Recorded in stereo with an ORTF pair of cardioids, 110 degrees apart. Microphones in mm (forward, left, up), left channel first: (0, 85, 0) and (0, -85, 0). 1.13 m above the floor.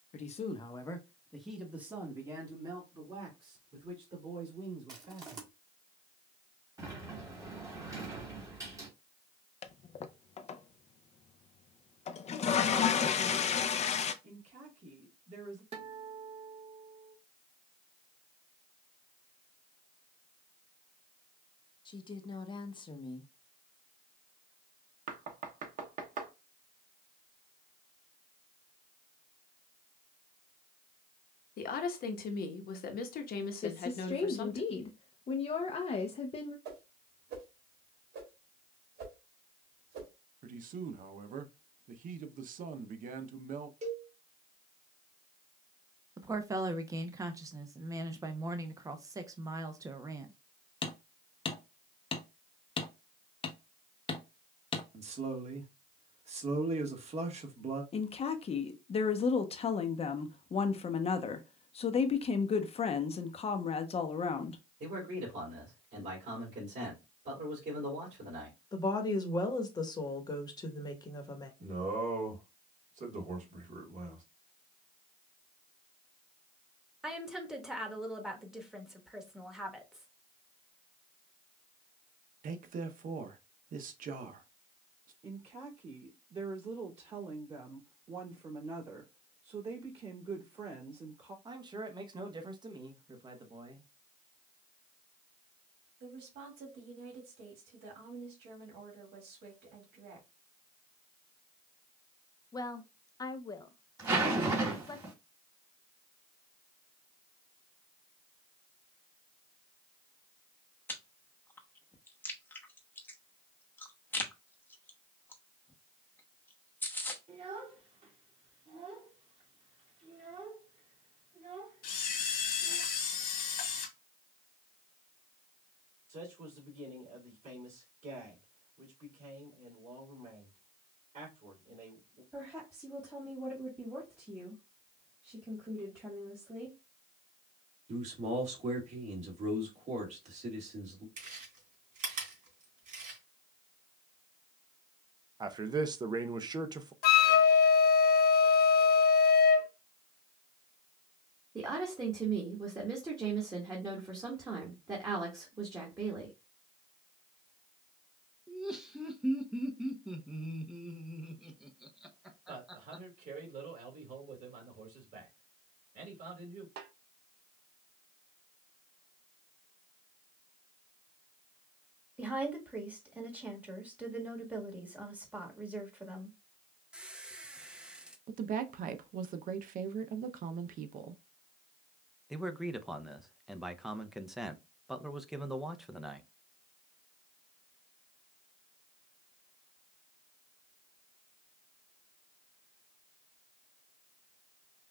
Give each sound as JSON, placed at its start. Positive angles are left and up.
{"t": 0.1, "sound": "a man speaking", "azimuth_deg": 45, "distance_m": 0.9}
{"t": 4.9, "sound": "crushing", "azimuth_deg": -25, "distance_m": 1.7}
{"t": 6.8, "sound": "a sliding door", "azimuth_deg": -20, "distance_m": 1.6}
{"t": 9.6, "sound": "a toilet flushing", "azimuth_deg": 40, "distance_m": 0.5}
{"t": 14.2, "sound": "a woman speaking", "azimuth_deg": -45, "distance_m": 1.9}
{"t": 15.7, "sound": "a guitar", "azimuth_deg": -40, "distance_m": 1.5}
{"t": 21.9, "sound": "a woman speaking", "azimuth_deg": 25, "distance_m": 0.9}
{"t": 25.1, "sound": "knocking", "azimuth_deg": -50, "distance_m": 1.1}
{"t": 31.6, "sound": "a woman speaking", "azimuth_deg": 60, "distance_m": 1.1}
{"t": 33.6, "sound": "a woman speaking", "azimuth_deg": 35, "distance_m": 0.7}
{"t": 36.6, "sound": "a whoosh", "azimuth_deg": -70, "distance_m": 1.6}
{"t": 40.4, "sound": "a man speaking", "azimuth_deg": -50, "distance_m": 0.7}
{"t": 43.8, "sound": "a cowbell", "azimuth_deg": -40, "distance_m": 1.4}
{"t": 46.2, "sound": "a woman speaking", "azimuth_deg": -20, "distance_m": 0.7}
{"t": 50.8, "sound": "hammering", "azimuth_deg": 30, "distance_m": 0.8}
{"t": 54.9, "sound": "a man speaking", "azimuth_deg": -40, "distance_m": 1.5}
{"t": 57.9, "sound": "a woman speaking", "azimuth_deg": 35, "distance_m": 0.8}
{"t": 64.8, "sound": "a man speaking", "azimuth_deg": -45, "distance_m": 3.0}
{"t": 68.7, "sound": "a woman speaking", "azimuth_deg": 25, "distance_m": 1.2}
{"t": 71.6, "sound": "a man speaking", "azimuth_deg": -50, "distance_m": 1.8}
{"t": 77.0, "sound": "a woman speaking", "azimuth_deg": -5, "distance_m": 1.4}
{"t": 82.4, "sound": "a man speaking", "azimuth_deg": -55, "distance_m": 0.9}
{"t": 85.2, "sound": "a woman speaking", "azimuth_deg": -40, "distance_m": 2.5}
{"t": 91.5, "sound": "a man speaking", "azimuth_deg": -25, "distance_m": 1.0}
{"t": 96.0, "sound": "a woman speaking", "azimuth_deg": -65, "distance_m": 2.0}
{"t": 102.5, "sound": "a woman speaking", "azimuth_deg": 20, "distance_m": 0.7}
{"t": 104.0, "sound": "a zipper", "azimuth_deg": -20, "distance_m": 2.5}
{"t": 110.9, "sound": "chewing", "azimuth_deg": 10, "distance_m": 0.9}
{"t": 117.3, "sound": "a child speaking", "azimuth_deg": -35, "distance_m": 2.0}
{"t": 121.8, "sound": "a camera shutter", "azimuth_deg": 65, "distance_m": 1.5}
{"t": 126.1, "sound": "a man speaking", "azimuth_deg": -45, "distance_m": 3.0}
{"t": 132.3, "sound": "a woman speaking", "azimuth_deg": -15, "distance_m": 1.9}
{"t": 137.9, "sound": "a man speaking", "azimuth_deg": -45, "distance_m": 1.9}
{"t": 141.2, "sound": "chewing", "azimuth_deg": -55, "distance_m": 3.0}
{"t": 145.4, "sound": "a man speaking", "azimuth_deg": -25, "distance_m": 0.6}
{"t": 147.0, "sound": "a flute", "azimuth_deg": 65, "distance_m": 0.5}
{"t": 151.6, "sound": "a woman speaking", "azimuth_deg": -20, "distance_m": 1.7}
{"t": 158.5, "sound": "laughter", "azimuth_deg": -5, "distance_m": 0.8}
{"t": 162.5, "sound": "a man speaking", "azimuth_deg": -50, "distance_m": 2.0}
{"t": 166.8, "sound": "a snare drum", "azimuth_deg": -65, "distance_m": 0.7}
{"t": 172.2, "sound": "a woman speaking", "azimuth_deg": -10, "distance_m": 1.5}
{"t": 176.9, "sound": "a squeak", "azimuth_deg": -5, "distance_m": 0.6}
{"t": 178.3, "sound": "a woman speaking", "azimuth_deg": -55, "distance_m": 0.6}
{"t": 182.3, "sound": "a man speaking", "azimuth_deg": 0, "distance_m": 0.6}